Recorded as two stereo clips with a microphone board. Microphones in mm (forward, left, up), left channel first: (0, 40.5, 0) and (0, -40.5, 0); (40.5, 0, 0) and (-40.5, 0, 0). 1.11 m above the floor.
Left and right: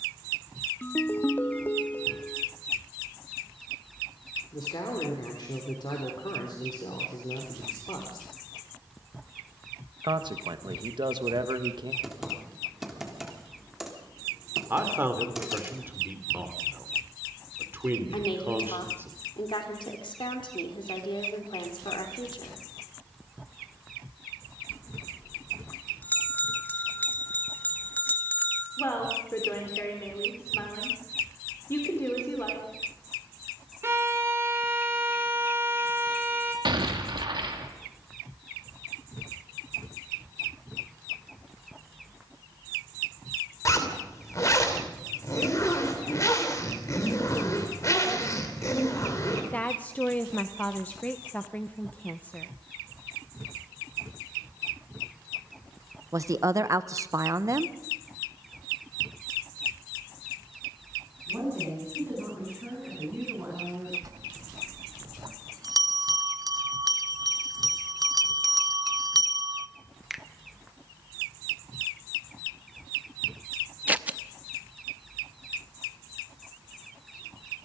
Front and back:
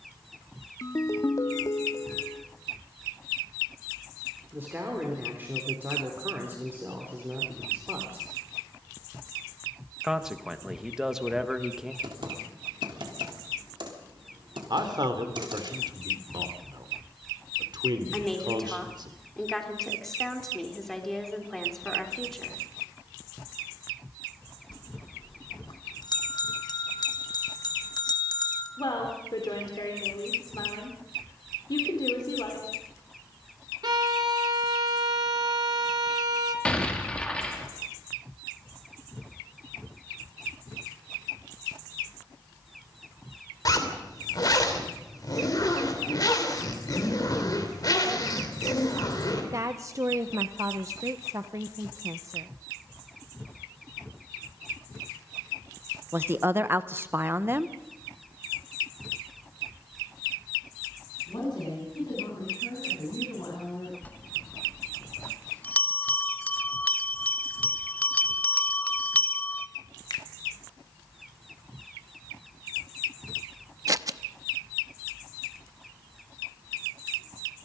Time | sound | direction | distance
0.8 | a ringtone | 30° left | 0.7 m
4.5 | a man speaking | 115° left | 3 m
10.0 | a man speaking | 95° right | 1.5 m
12.0 | typing on a keyboard | 175° right | 3.5 m
14.7 | a man speaking | 150° right | 3 m
18.1 | a woman speaking | 85° left | 3.5 m
24.7 | a bell | 25° left | 1.3 m
28.8 | a woman speaking | 35° left | 3.5 m
33.8 | a violin | 150° right | 2.5 m
36.6 | an explosion | 75° right | 2.5 m
43.6 | a zipper | 40° left | 3 m
49.5 | a woman speaking | 155° left | 0.9 m
56.1 | a woman speaking | 125° right | 0.9 m
61.3 | a woman speaking | 25° right | 9.5 m
64.0 | a bell | 65° right | 0.6 m
70.1 | a finger snap | straight ahead | 0.9 m
73.9 | scissors | 155° right | 0.6 m